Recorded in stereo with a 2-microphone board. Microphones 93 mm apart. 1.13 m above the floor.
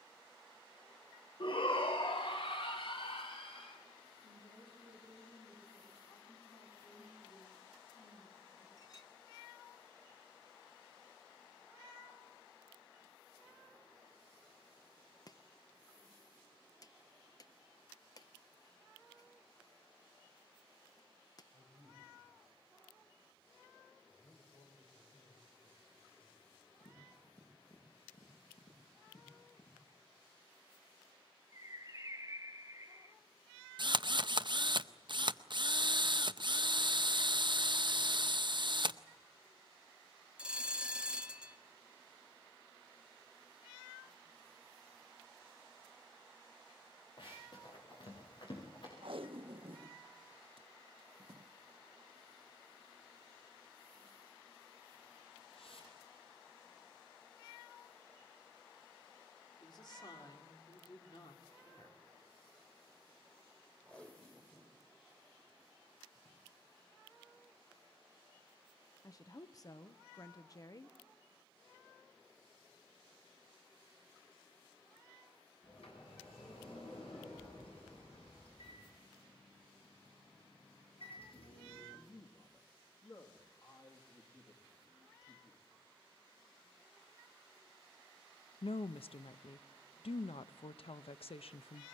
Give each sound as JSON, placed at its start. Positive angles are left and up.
{"t": 1.4, "sound": "a shout", "side_deg": 55, "distance_m": 1.0}
{"t": 4.2, "sound": "a woman speaking", "side_deg": 70, "distance_m": 8.5}
{"t": 8.8, "sound": "a clink", "side_deg": 40, "distance_m": 2.0}
{"t": 15.3, "sound": "chopping", "side_deg": 40, "distance_m": 0.7}
{"t": 21.5, "sound": "a man speaking", "side_deg": 85, "distance_m": 6.0}
{"t": 26.8, "sound": "tapping", "side_deg": 75, "distance_m": 9.0}
{"t": 31.5, "sound": "a bird", "side_deg": -35, "distance_m": 1.0}
{"t": 33.8, "sound": "a drill", "side_deg": -50, "distance_m": 0.6}
{"t": 40.4, "sound": "a bell", "side_deg": -10, "distance_m": 0.8}
{"t": 47.2, "sound": "running footsteps", "side_deg": 55, "distance_m": 7.0}
{"t": 49.0, "sound": "tape being pulled", "side_deg": -65, "distance_m": 0.9}
{"t": 55.5, "sound": "a whoosh", "side_deg": 70, "distance_m": 7.0}
{"t": 59.6, "sound": "a woman speaking", "side_deg": 50, "distance_m": 2.5}
{"t": 63.9, "sound": "tape being pulled", "side_deg": 15, "distance_m": 2.5}
{"t": 69.0, "sound": "a woman speaking", "side_deg": 35, "distance_m": 0.8}
{"t": 75.6, "sound": "a sliding door", "side_deg": 80, "distance_m": 7.5}
{"t": 78.6, "sound": "a microwave", "side_deg": 70, "distance_m": 9.5}
{"t": 81.9, "sound": "a man speaking", "side_deg": 40, "distance_m": 2.0}
{"t": 88.6, "sound": "a woman speaking", "side_deg": 75, "distance_m": 0.6}